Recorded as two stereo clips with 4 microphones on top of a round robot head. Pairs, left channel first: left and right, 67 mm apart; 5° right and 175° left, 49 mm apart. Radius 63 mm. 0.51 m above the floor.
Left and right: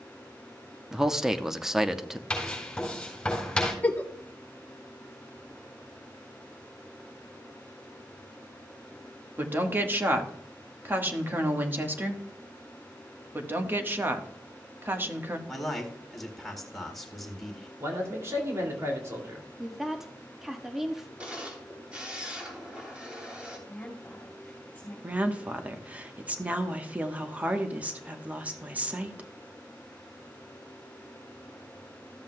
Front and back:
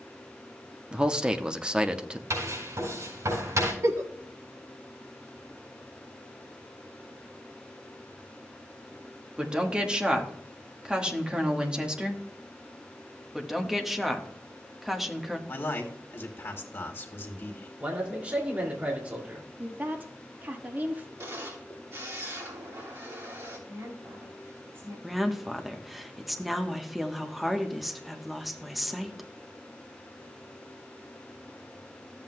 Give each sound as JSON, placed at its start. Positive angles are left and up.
{"t": 0.9, "sound": "a man speaking", "azimuth_deg": -160, "distance_m": 0.7}
{"t": 2.3, "sound": "writing", "azimuth_deg": 165, "distance_m": 4.5}
{"t": 3.8, "sound": "a giggle", "azimuth_deg": 155, "distance_m": 0.8}
{"t": 9.4, "sound": "a woman speaking", "azimuth_deg": -130, "distance_m": 1.3}
{"t": 13.3, "sound": "a woman speaking", "azimuth_deg": -105, "distance_m": 1.1}
{"t": 15.5, "sound": "a man speaking", "azimuth_deg": 0, "distance_m": 1.9}
{"t": 17.8, "sound": "a man speaking", "azimuth_deg": -130, "distance_m": 2.0}
{"t": 19.6, "sound": "a woman speaking", "azimuth_deg": -170, "distance_m": 1.3}
{"t": 21.2, "sound": "a camera shutter", "azimuth_deg": -165, "distance_m": 3.0}
{"t": 23.7, "sound": "a woman speaking", "azimuth_deg": 150, "distance_m": 2.5}
{"t": 25.0, "sound": "a woman speaking", "azimuth_deg": -100, "distance_m": 0.9}